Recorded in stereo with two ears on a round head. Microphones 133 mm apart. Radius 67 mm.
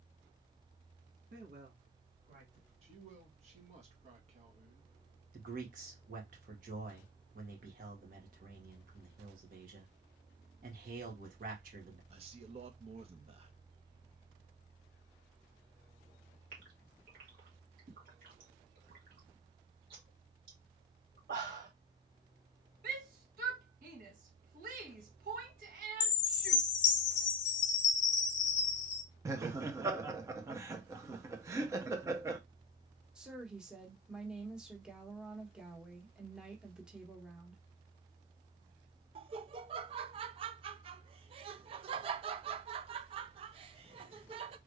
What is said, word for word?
Farewell, cried the... She will, she must, cried Calhoun. The Greeks wept for joy when they beheld the Mediterranean from the hills of Asia, and hailed with rapture the... I see a lot more than that. Mister Penis, please point and shoot. Sir, he said, my name is Sir Galeron of Galway, and Knight of the Table Round.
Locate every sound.
1.3 s a man speaking: 70° right (ahead or behind), 1.5 m; by 2.7 s 60° right (ahead or behind), 2 m
2.8 s a man speaking: 50° right (ahead or behind), 1.6 m
5.3 s a man speaking: 60° right (ahead or behind), 1.8 m
12.1 s a man speaking: 40° right (ahead or behind), 0.9 m
16.5 s a gasp: 70° right (ahead or behind), 2 m
22.8 s a shout: 65° right (ahead or behind), 1.4 m
26.0 s a chime: 50° left (ahead or behind), 0.7 m
29.2 s laughter: 20° right (ahead or behind), 0.7 m
33.1 s a woman speaking: 5° right (ahead or behind), 1.0 m
39.1 s laughter: 40° right (ahead or behind), 0.6 m